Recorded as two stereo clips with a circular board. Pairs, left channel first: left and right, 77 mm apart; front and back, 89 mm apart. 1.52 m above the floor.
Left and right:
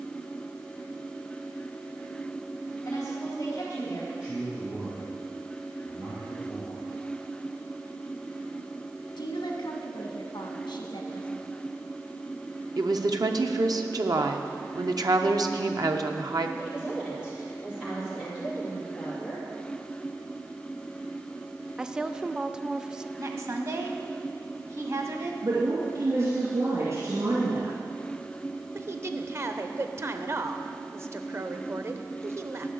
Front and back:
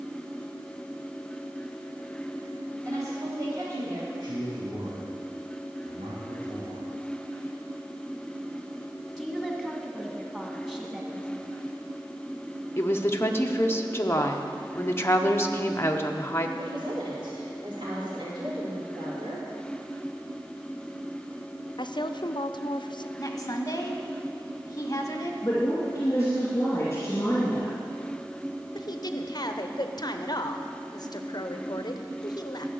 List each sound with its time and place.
2.9 s a woman speaking: 135° left, 3.5 m
4.2 s a man speaking: 170° right, 3 m
9.2 s a woman speaking: 95° left, 1.8 m
12.8 s a woman speaking: 60° right, 0.8 m
16.6 s a woman speaking: 170° right, 5 m
21.8 s a woman speaking: 15° right, 0.5 m
23.2 s a woman speaking: 45° right, 1.4 m
25.4 s a woman speaking: 55° right, 2.5 m
28.8 s a woman speaking: 40° right, 0.8 m